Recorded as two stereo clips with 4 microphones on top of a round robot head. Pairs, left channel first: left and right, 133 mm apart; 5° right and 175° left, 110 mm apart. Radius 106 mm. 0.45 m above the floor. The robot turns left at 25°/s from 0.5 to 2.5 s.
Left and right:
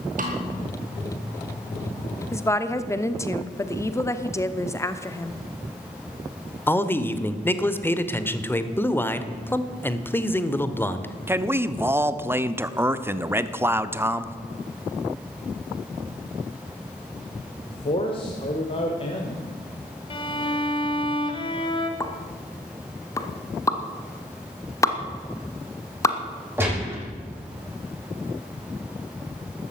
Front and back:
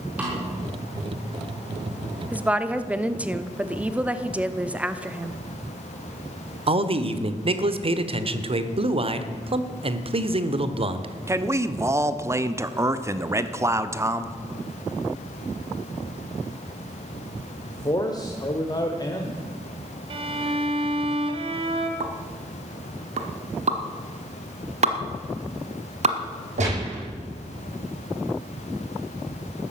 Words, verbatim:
His body has been entombed, but the evil that he did lives after him. All the evening, Nicholas paid attention to a blue-eyed, plump, and pleasing little blonde. Can we vol plane to Earth in the Red Cloud, Tom? Force are without end.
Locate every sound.
0.2 s a snare drum: 105° right, 3.5 m
2.3 s a woman speaking: 120° left, 1.1 m; by 5.3 s 115° left, 1.1 m
6.7 s a man speaking: 160° left, 1.5 m
11.3 s a man speaking: 145° right, 1.0 m
17.7 s a man speaking: 45° left, 1.6 m
20.1 s a violin: 140° left, 1.8 m
22.0 s a pop: 155° left, 1.6 m
26.6 s a gunshot: 165° right, 9.5 m